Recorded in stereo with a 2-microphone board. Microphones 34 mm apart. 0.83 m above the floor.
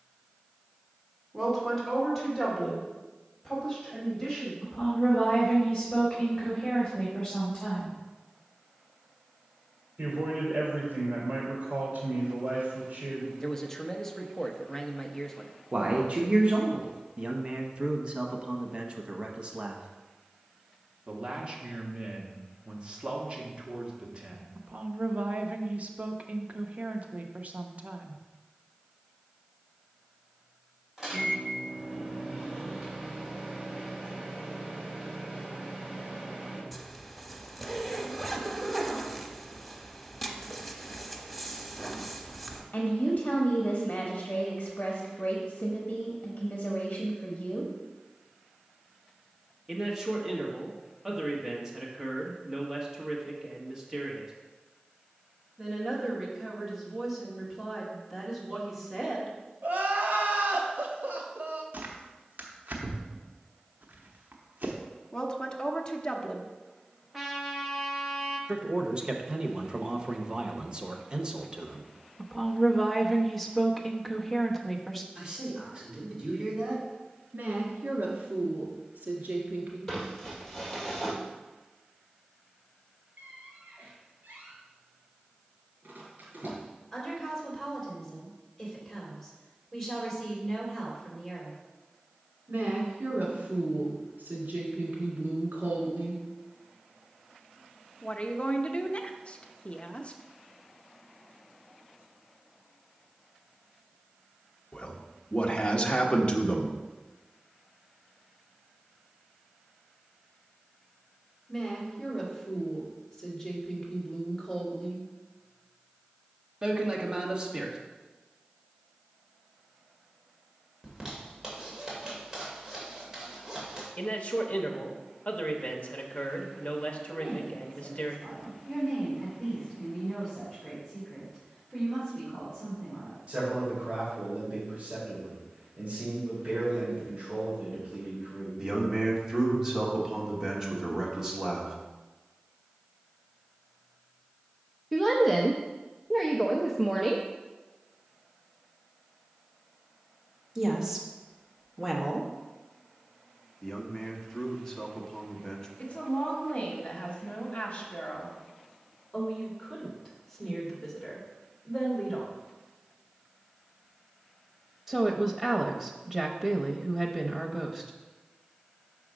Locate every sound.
1.3 s a woman speaking: 5° right (ahead or behind), 2 m; by 4.5 s 10° left (ahead or behind), 4.5 m
4.6 s a woman speaking: 10° left (ahead or behind), 3 m
10.0 s a man speaking: 60° right (ahead or behind), 3 m
13.4 s a man speaking: 15° left (ahead or behind), 0.6 m
15.7 s a man speaking: 40° right (ahead or behind), 0.8 m
17.2 s a man speaking: 30° right (ahead or behind), 0.9 m
21.1 s a man speaking: 35° right (ahead or behind), 1.4 m
24.6 s a woman speaking: 50° right (ahead or behind), 0.6 m
31.0 s a microwave: 20° right (ahead or behind), 3.5 m
36.7 s a zipper: 5° left (ahead or behind), 0.7 m
42.7 s a woman speaking: 45° left (ahead or behind), 1.0 m
49.7 s a man speaking: 20° right (ahead or behind), 1.4 m
55.6 s a woman speaking: 10° right (ahead or behind), 1.7 m
59.6 s crying: 80° right, 1.0 m
61.7 s tearing paper: 70° right (ahead or behind), 1.0 m
65.1 s a woman speaking: 25° left (ahead or behind), 0.8 m
67.1 s a trumpet: 5° right (ahead or behind), 1.3 m
68.5 s a man speaking: 25° right (ahead or behind), 0.7 m
72.2 s a woman speaking: centre (ahead or behind), 0.9 m
75.2 s a man speaking: 25° right (ahead or behind), 2.5 m
77.3 s a woman speaking: 65° right (ahead or behind), 1.8 m
79.9 s crumpling: 10° left (ahead or behind), 3 m
83.2 s a squeak: 75° right (ahead or behind), 2.5 m
86.9 s a woman speaking: 5° left (ahead or behind), 3 m
92.5 s a woman speaking: 70° right (ahead or behind), 3 m
98.0 s a woman speaking: 40° left (ahead or behind), 0.6 m
104.7 s a man speaking: 30° left (ahead or behind), 1.0 m
111.5 s a woman speaking: 10° left (ahead or behind), 2 m
116.6 s a man speaking: 30° right (ahead or behind), 1.2 m
120.8 s a zipper: 25° right (ahead or behind), 2 m
124.0 s a man speaking: 45° left (ahead or behind), 0.9 m
127.1 s a woman speaking: 5° right (ahead or behind), 3.5 m
133.3 s a man speaking: 40° right (ahead or behind), 3.5 m
138.6 s a man speaking: 20° right (ahead or behind), 1.7 m
144.9 s a woman speaking: centre (ahead or behind), 0.5 m
150.6 s a woman speaking: 10° right (ahead or behind), 1.3 m
153.6 s a man speaking: 15° left (ahead or behind), 1.1 m
155.8 s a woman speaking: 40° left (ahead or behind), 1.4 m
159.1 s a woman speaking: 5° left (ahead or behind), 2 m
164.9 s a woman speaking: 5° right (ahead or behind), 0.6 m